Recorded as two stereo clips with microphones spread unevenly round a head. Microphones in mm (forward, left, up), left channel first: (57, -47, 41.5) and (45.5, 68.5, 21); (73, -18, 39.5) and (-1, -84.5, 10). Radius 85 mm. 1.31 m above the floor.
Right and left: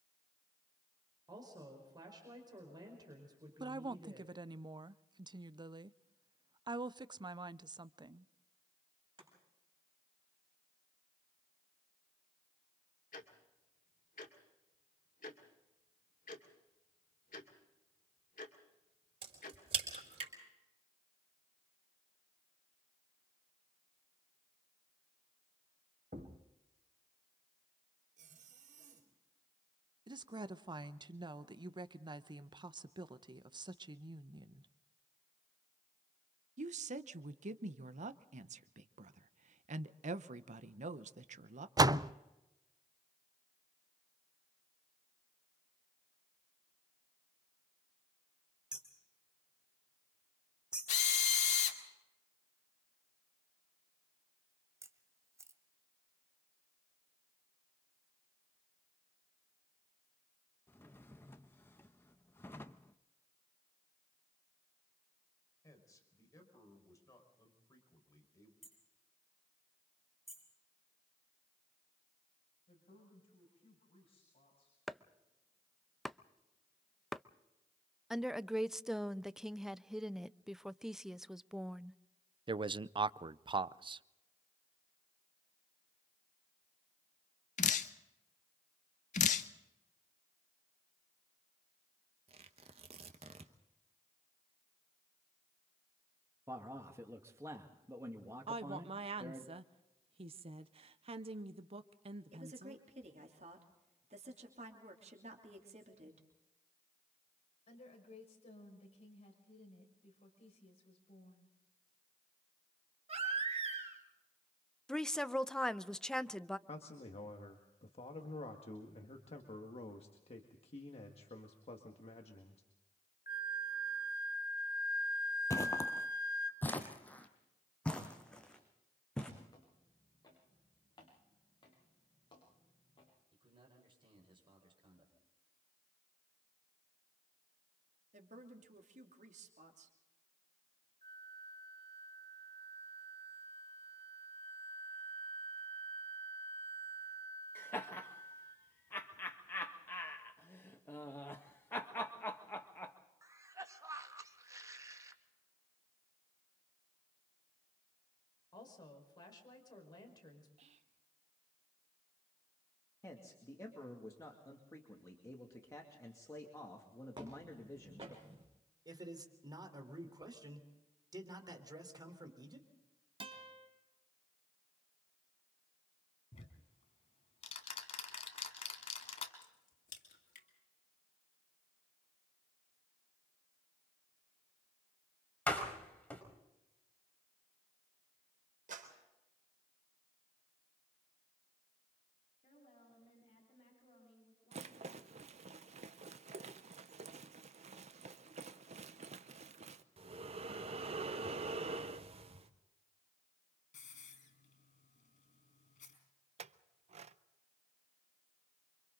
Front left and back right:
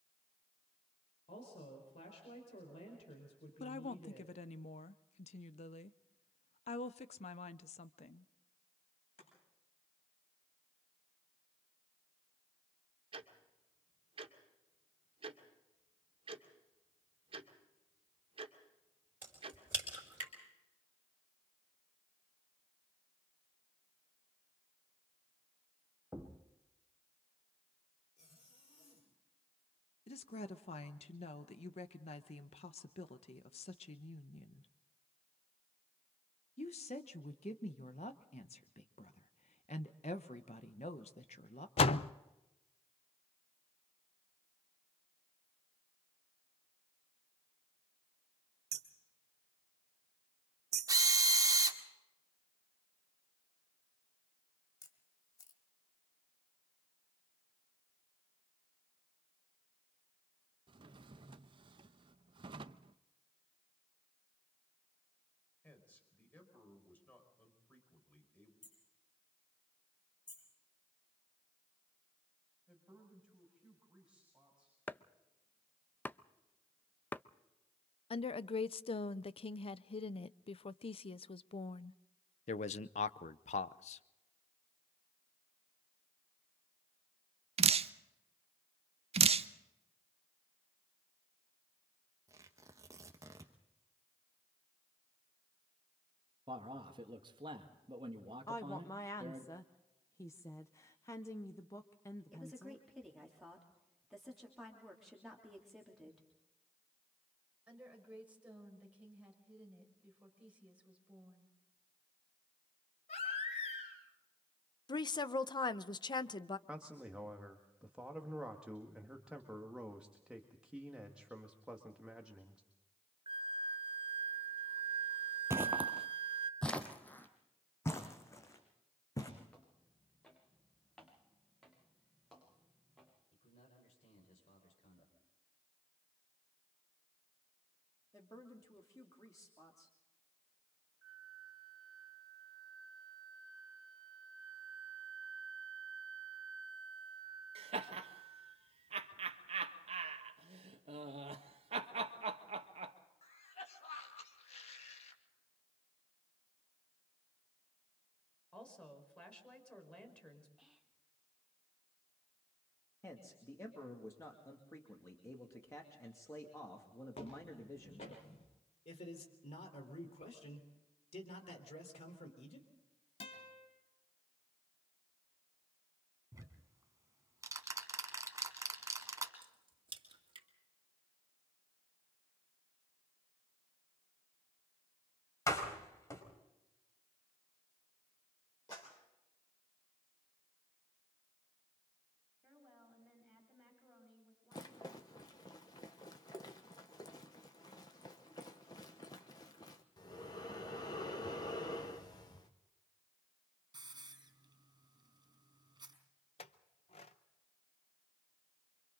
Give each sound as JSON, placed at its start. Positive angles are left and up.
{"t": 1.3, "sound": "a woman speaking", "azimuth_deg": 40, "distance_m": 4.5}
{"t": 3.6, "sound": "a woman speaking", "azimuth_deg": 55, "distance_m": 0.7}
{"t": 9.2, "sound": "chopping", "azimuth_deg": 50, "distance_m": 8.0}
{"t": 13.1, "sound": "ticking", "azimuth_deg": -110, "distance_m": 2.5}
{"t": 19.2, "sound": "a crack", "azimuth_deg": 145, "distance_m": 4.5}
{"t": 26.1, "sound": "a thud", "azimuth_deg": 135, "distance_m": 3.0}
{"t": 28.2, "sound": "a zipper", "azimuth_deg": 95, "distance_m": 4.5}
{"t": 30.1, "sound": "a woman speaking", "azimuth_deg": 45, "distance_m": 0.8}
{"t": 36.6, "sound": "a woman speaking", "azimuth_deg": 90, "distance_m": 0.9}
{"t": 41.8, "sound": "a door slam", "azimuth_deg": 35, "distance_m": 0.5}
{"t": 48.7, "sound": "hammering", "azimuth_deg": -175, "distance_m": 1.5}
{"t": 50.9, "sound": "a drill", "azimuth_deg": -85, "distance_m": 2.0}
{"t": 54.8, "sound": "a camera shutter", "azimuth_deg": 30, "distance_m": 1.8}
{"t": 60.7, "sound": "a drawer", "azimuth_deg": -125, "distance_m": 0.5}
{"t": 65.6, "sound": "a man speaking", "azimuth_deg": -25, "distance_m": 5.0}
{"t": 68.6, "sound": "hammering", "azimuth_deg": 5, "distance_m": 8.0}
{"t": 72.7, "sound": "a woman speaking", "azimuth_deg": -55, "distance_m": 6.5}
{"t": 74.9, "sound": "chopping", "azimuth_deg": -5, "distance_m": 0.6}
{"t": 78.1, "sound": "a woman speaking", "azimuth_deg": 15, "distance_m": 0.6}
{"t": 82.5, "sound": "a man speaking", "azimuth_deg": 55, "distance_m": 0.6}
{"t": 87.6, "sound": "dripping", "azimuth_deg": -125, "distance_m": 0.7}
{"t": 92.3, "sound": "tearing paper", "azimuth_deg": 150, "distance_m": 0.9}
{"t": 96.5, "sound": "a man speaking", "azimuth_deg": 170, "distance_m": 1.7}
{"t": 98.5, "sound": "a woman speaking", "azimuth_deg": 115, "distance_m": 0.8}
{"t": 102.3, "sound": "a woman speaking", "azimuth_deg": 135, "distance_m": 3.0}
{"t": 107.7, "sound": "a woman speaking", "azimuth_deg": -60, "distance_m": 6.0}
{"t": 113.1, "sound": "a baby crying", "azimuth_deg": 60, "distance_m": 5.5}
{"t": 114.9, "sound": "a woman speaking", "azimuth_deg": 0, "distance_m": 0.8}
{"t": 116.7, "sound": "a man speaking", "azimuth_deg": -55, "distance_m": 1.9}
{"t": 123.3, "sound": "a flute", "azimuth_deg": -110, "distance_m": 1.4}
{"t": 125.5, "sound": "footsteps", "azimuth_deg": -70, "distance_m": 1.5}
{"t": 129.5, "sound": "footsteps", "azimuth_deg": -35, "distance_m": 7.5}
{"t": 133.3, "sound": "a man speaking", "azimuth_deg": 50, "distance_m": 4.5}
{"t": 138.1, "sound": "a woman speaking", "azimuth_deg": 110, "distance_m": 2.5}
{"t": 141.0, "sound": "a flute", "azimuth_deg": 130, "distance_m": 4.5}
{"t": 147.6, "sound": "laughter", "azimuth_deg": -160, "distance_m": 1.4}
{"t": 153.2, "sound": "a cough", "azimuth_deg": 35, "distance_m": 2.5}
{"t": 158.5, "sound": "a woman speaking", "azimuth_deg": -35, "distance_m": 5.0}
{"t": 160.6, "sound": "whispering", "azimuth_deg": 135, "distance_m": 0.9}
{"t": 163.0, "sound": "a man speaking", "azimuth_deg": -20, "distance_m": 2.5}
{"t": 167.2, "sound": "footsteps", "azimuth_deg": 45, "distance_m": 5.5}
{"t": 168.8, "sound": "a man speaking", "azimuth_deg": 40, "distance_m": 4.0}
{"t": 173.2, "sound": "a guitar", "azimuth_deg": 55, "distance_m": 3.0}
{"t": 176.3, "sound": "ticking", "azimuth_deg": -75, "distance_m": 2.5}
{"t": 179.4, "sound": "a crack", "azimuth_deg": -105, "distance_m": 2.5}
{"t": 185.5, "sound": "a door slam", "azimuth_deg": -10, "distance_m": 5.0}
{"t": 188.7, "sound": "a clap", "azimuth_deg": 110, "distance_m": 3.5}
{"t": 192.4, "sound": "a woman speaking", "azimuth_deg": -55, "distance_m": 8.0}
{"t": 194.5, "sound": "a rattle", "azimuth_deg": 110, "distance_m": 0.9}
{"t": 200.0, "sound": "breathing", "azimuth_deg": 105, "distance_m": 1.1}
{"t": 203.7, "sound": "a hiss", "azimuth_deg": -90, "distance_m": 5.0}
{"t": 206.4, "sound": "a clink", "azimuth_deg": 65, "distance_m": 0.6}